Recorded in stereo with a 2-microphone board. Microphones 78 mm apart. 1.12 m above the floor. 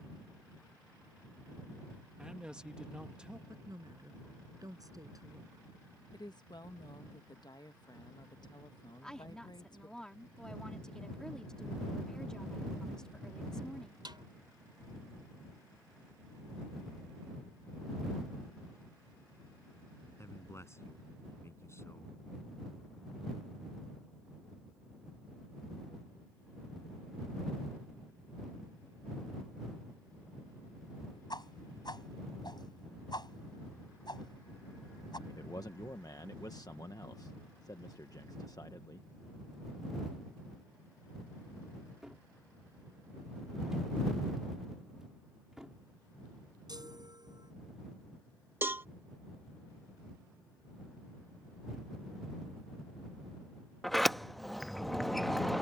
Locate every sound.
2.2 s a man speaking: 10° right (ahead or behind)
3.5 s a woman speaking: 50° right (ahead or behind)
6.1 s a woman speaking: 65° left (ahead or behind)
9.0 s a woman speaking: 10° left (ahead or behind)
14.1 s a snare drum: 80° right
20.2 s a man speaking: 35° left (ahead or behind)
31.3 s a whoosh: 70° left (ahead or behind)
35.3 s a man speaking: 55° left (ahead or behind)
42.0 s a cupboard door: 5° right (ahead or behind)
46.7 s a chime: 60° right (ahead or behind)
48.6 s a cowbell: 30° right (ahead or behind)
53.8 s a sliding door: centre (ahead or behind)